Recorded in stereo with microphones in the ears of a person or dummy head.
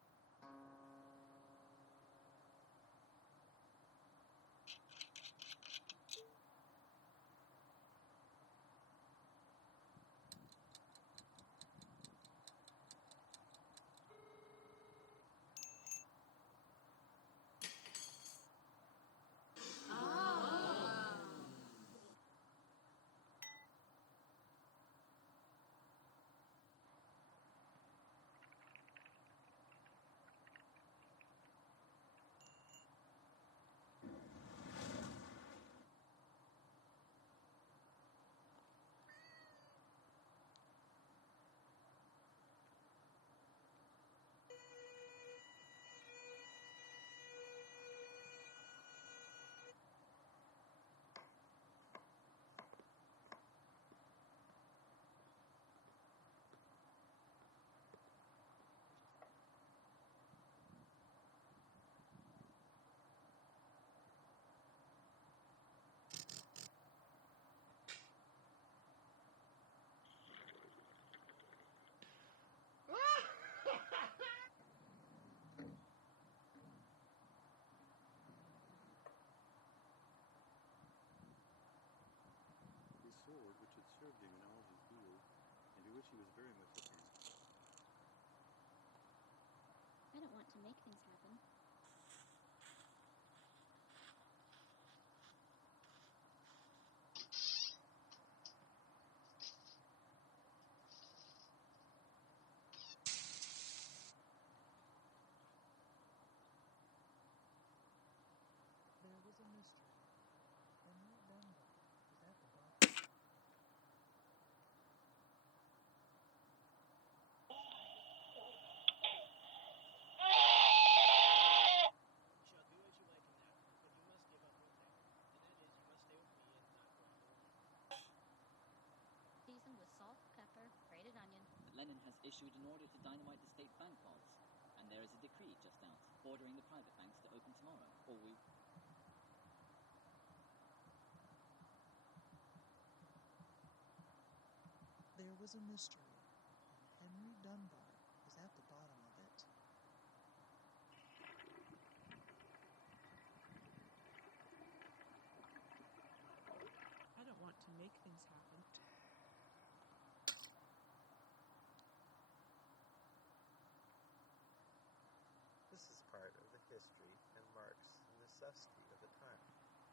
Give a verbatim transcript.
His sword, which had served him in all his field, and to which he was very much attached. I don't want to make things happen. There was a mystery. Henry Dunbar was at the bottom. Seasoned with salt, pepper, grated onion. Lenin has issued an order to dynamite the state bank vaults, and there is a decree just out ordering the private banks to open tomorrow, or we... There was a mystery, and Henry Dunbar was at the bottom of it. I don't want to make things happen. This is part of the history and marks the necessity of the time.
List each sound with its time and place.
0.4 s a guitar: 5° left (ahead or behind)
4.7 s breathing: 40° left (ahead or behind)
6.2 s a cowbell: 25° left (ahead or behind)
10.3 s ticking: 85° right
14.1 s a phone ringing: 5° right (ahead or behind)
15.6 s a bicycle bell: 40° left (ahead or behind)
17.6 s cutlery clinking: 50° left (ahead or behind)
19.6 s a gasp: 85° left
23.4 s a clink: 10° right (ahead or behind)
28.3 s keys jangling: 85° right
32.4 s a bicycle bell: 50° right (ahead or behind)
34.0 s a whoosh: 70° left (ahead or behind)
38.8 s a cat meowing: 50° right (ahead or behind)
44.5 s a violin: 50° left (ahead or behind)
51.1 s chopping: 20° left (ahead or behind)
52.6 s footsteps: 65° right (ahead or behind)
59.2 s tapping: 10° left (ahead or behind)
66.1 s a drill: 80° right
67.7 s a crack: 80° right
70.0 s a toilet flushing: 40° left (ahead or behind)
72.0 s laughter: 45° right (ahead or behind)
74.6 s a sliding door: 25° left (ahead or behind)
79.1 s tapping: 65° left (ahead or behind)
83.0 s a man speaking: 55° left (ahead or behind)
86.7 s crushing: 65° right (ahead or behind)
90.1 s a woman speaking: 60° left (ahead or behind)
91.8 s footsteps: 75° right (ahead or behind); by 97.0 s 70° right (ahead or behind)
97.2 s a squeak: 45° left (ahead or behind)
103.0 s frying: 60° right (ahead or behind)
109.0 s a woman speaking: 20° right (ahead or behind)
112.8 s hammering: 75° left (ahead or behind)
117.5 s a baby crying: 40° right (ahead or behind)
122.4 s a man speaking: 75° right (ahead or behind)
127.9 s a snare drum: 30° right (ahead or behind)
129.5 s a woman speaking: 10° left (ahead or behind)
131.7 s a man speaking: 30° right (ahead or behind)
138.5 s typing on a keyboard: 50° right (ahead or behind)
145.2 s a woman speaking: 20° left (ahead or behind)
150.9 s a toilet flushing: 50° left (ahead or behind)
157.2 s a woman speaking: 80° right
158.7 s whispering: 5° left (ahead or behind)
160.3 s a splash: 20° right (ahead or behind)
165.7 s a man speaking: 20° left (ahead or behind)